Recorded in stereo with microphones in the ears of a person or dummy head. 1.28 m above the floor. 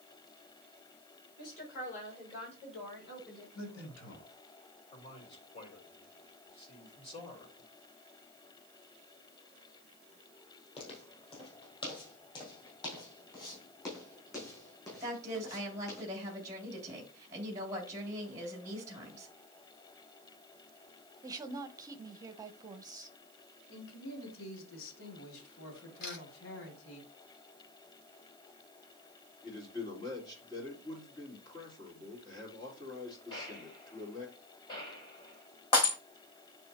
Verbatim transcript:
Mister Carlisle had gone to the door and opened it. Let them talk. Her mind is quite uneasy. It seems from sorrow. Fact is, I am likely to have a journey to take, and you know what journeying is in these times. They shall not keep me here by force. In communities distinguished for fraternal charity, it has been alleged that it would have been preferable to have authorized the Senate to elect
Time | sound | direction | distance
1.4 | a woman speaking | 50° left (ahead or behind) | 5 m
3.5 | a man speaking | 85° left | 3 m
4.9 | a man speaking | 30° left (ahead or behind) | 3 m
10.8 | footsteps | 30° left (ahead or behind) | 2.5 m
15.0 | a woman speaking | 20° right (ahead or behind) | 2.5 m
21.2 | a woman speaking | 20° right (ahead or behind) | 0.7 m
23.7 | a man speaking | 75° left (ahead or behind) | 2.5 m
26.0 | a camera shutter | 45° left (ahead or behind) | 2.5 m
29.4 | a man speaking | 20° left (ahead or behind) | 3 m
33.3 | a gunshot | 25° left (ahead or behind) | 3 m
35.7 | breaking glass | 30° left (ahead or behind) | 3 m